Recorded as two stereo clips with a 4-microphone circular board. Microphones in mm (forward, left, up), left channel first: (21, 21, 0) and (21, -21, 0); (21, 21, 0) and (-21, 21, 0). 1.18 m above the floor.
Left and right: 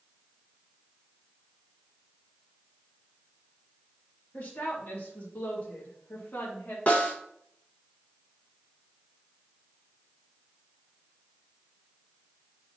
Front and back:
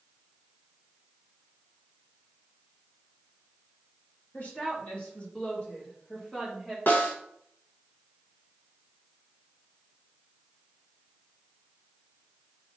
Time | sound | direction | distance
4.3 | a woman speaking | 45° left | 3 m
6.9 | a snare drum | 35° left | 1.1 m